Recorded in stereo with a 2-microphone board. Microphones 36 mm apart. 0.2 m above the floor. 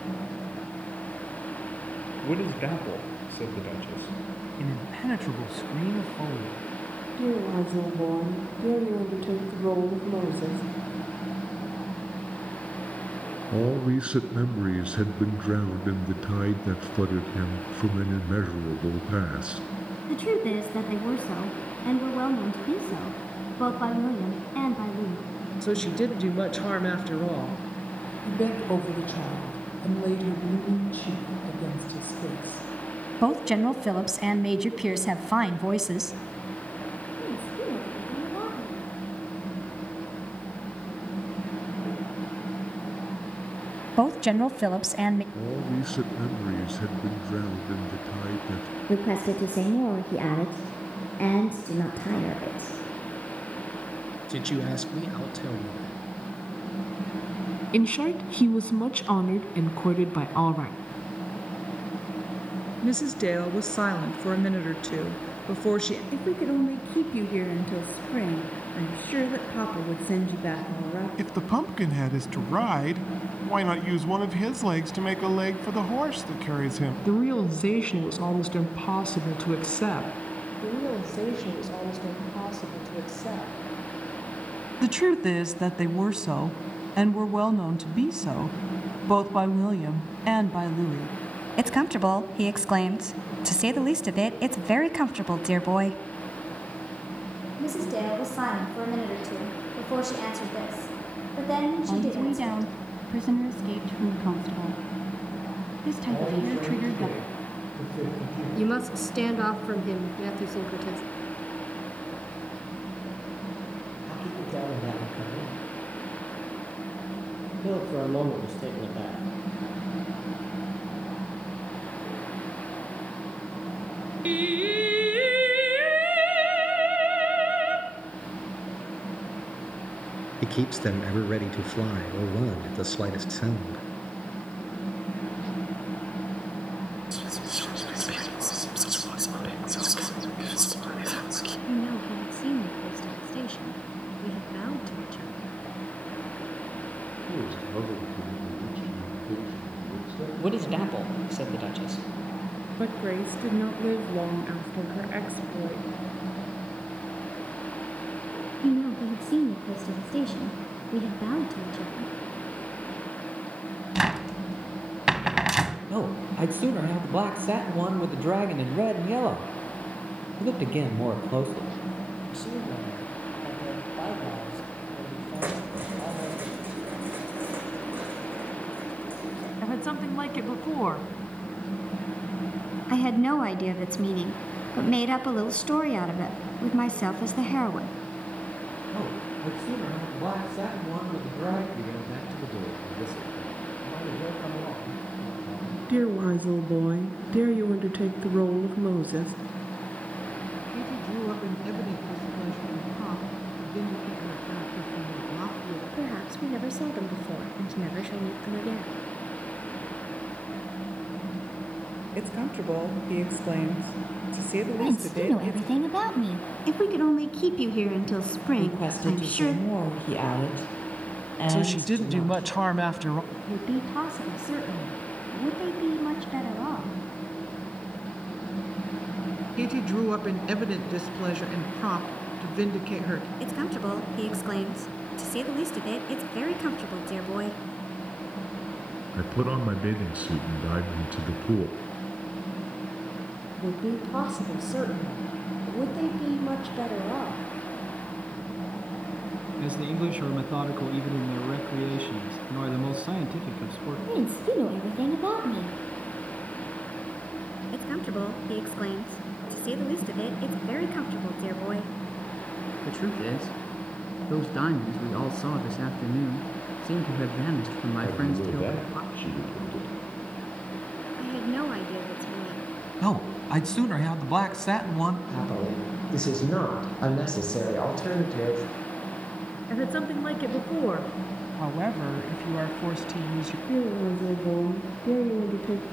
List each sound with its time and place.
2.2 s a man speaking: 60° left (ahead or behind), 4.5 m; by 4.2 s 75° left (ahead or behind), 5.5 m
4.6 s a man speaking: 5° right (ahead or behind), 1.5 m
7.2 s a woman speaking: 75° right (ahead or behind), 6.5 m
13.5 s a man speaking: 35° right (ahead or behind), 3 m
20.1 s a woman speaking: 45° left (ahead or behind), 2 m
25.6 s a woman speaking: 20° left (ahead or behind), 2.5 m
28.2 s a woman speaking: 60° left (ahead or behind), 6.5 m
33.2 s a woman speaking: 15° right (ahead or behind), 1.7 m
37.2 s a woman speaking: 65° left (ahead or behind), 7.5 m
44.0 s a woman speaking: 15° right (ahead or behind), 1.1 m
45.3 s a man speaking: 15° left (ahead or behind), 2 m
48.9 s a woman speaking: 65° left (ahead or behind), 3 m
54.3 s a man speaking: 20° left (ahead or behind), 3 m
57.7 s a woman speaking: 40° left (ahead or behind), 1.6 m
62.8 s a woman speaking: 20° left (ahead or behind), 2 m
66.1 s a woman speaking: 65° left (ahead or behind), 3 m
71.2 s a man speaking: 10° right (ahead or behind), 1.2 m
77.0 s a woman speaking: 35° left (ahead or behind), 2.5 m
80.6 s a woman speaking: 15° left (ahead or behind), 7.5 m
84.8 s a woman speaking: 25° right (ahead or behind), 1.3 m
91.6 s a woman speaking: 25° right (ahead or behind), 1.1 m
97.6 s a woman speaking: 5° right (ahead or behind), 8.5 m
101.9 s a woman speaking: 30° right (ahead or behind), 1.2 m
106.1 s a man speaking: 65° right (ahead or behind), 9 m
108.5 s a woman speaking: 5° left (ahead or behind), 2.5 m
114.0 s a man speaking: 5° left (ahead or behind), 6.5 m
117.6 s a man speaking: 15° right (ahead or behind), 5.5 m
124.2 s singing: 50° right (ahead or behind), 3 m
130.4 s a man speaking: 20° left (ahead or behind), 2.5 m
137.1 s whispering: 15° right (ahead or behind), 2.0 m
141.7 s a woman speaking: 30° left (ahead or behind), 2.5 m
147.3 s a man speaking: 45° right (ahead or behind), 7.5 m
150.4 s a man speaking: 15° right (ahead or behind), 5 m
152.8 s a woman speaking: 65° right (ahead or behind), 3 m
158.6 s a woman speaking: 15° left (ahead or behind), 2.5 m
163.9 s a cupboard door: 15° right (ahead or behind), 1.3 m
165.9 s a man speaking: 75° right (ahead or behind), 4.5 m
172.3 s a man speaking: 15° left (ahead or behind), 7 m
175.3 s keys jangling: 75° right (ahead or behind), 8.5 m
179.6 s a woman speaking: 35° left (ahead or behind), 1.9 m
182.9 s a woman speaking: 35° left (ahead or behind), 2 m
188.9 s a man speaking: 25° right (ahead or behind), 7.5 m
191.8 s a man speaking: 35° right (ahead or behind), 3.5 m
193.8 s a man speaking: 75° left (ahead or behind), 8 m
195.9 s a woman speaking: 55° right (ahead or behind), 2.5 m
200.7 s a woman speaking: 20° right (ahead or behind), 2.5 m
205.9 s a woman speaking: 25° right (ahead or behind), 2.5 m
212.2 s a woman speaking: 65° right (ahead or behind), 3.5 m
214.8 s a woman speaking: centre (ahead or behind), 1.2 m
216.7 s a woman speaking: 35° left (ahead or behind), 2.5 m
218.6 s a woman speaking: 65° left (ahead or behind), 4.5 m
221.5 s a woman speaking: centre (ahead or behind), 1.0 m
223.3 s a woman speaking: 30° right (ahead or behind), 2.0 m
229.6 s a woman speaking: 30° right (ahead or behind), 2.5 m
233.4 s a woman speaking: centre (ahead or behind), 2.5 m
239.1 s a man speaking: 45° right (ahead or behind), 2 m
243.4 s a woman speaking: 10° right (ahead or behind), 7 m
249.6 s a man speaking: 45° right (ahead or behind), 2 m
254.1 s a woman speaking: 55° right (ahead or behind), 5.5 m
257.7 s a woman speaking: 45° left (ahead or behind), 2.5 m
262.9 s a man speaking: 30° left (ahead or behind), 3 m
268.0 s a man speaking: 60° left (ahead or behind), 6 m
271.2 s a woman speaking: 35° right (ahead or behind), 2 m
273.0 s a man speaking: 20° left (ahead or behind), 1.8 m
275.3 s a woman speaking: 30° left (ahead or behind), 8.5 m
279.7 s a woman speaking: 45° left (ahead or behind), 2.5 m
281.6 s a woman speaking: 25° right (ahead or behind), 1.2 m
283.7 s a woman speaking: 65° left (ahead or behind), 3.5 m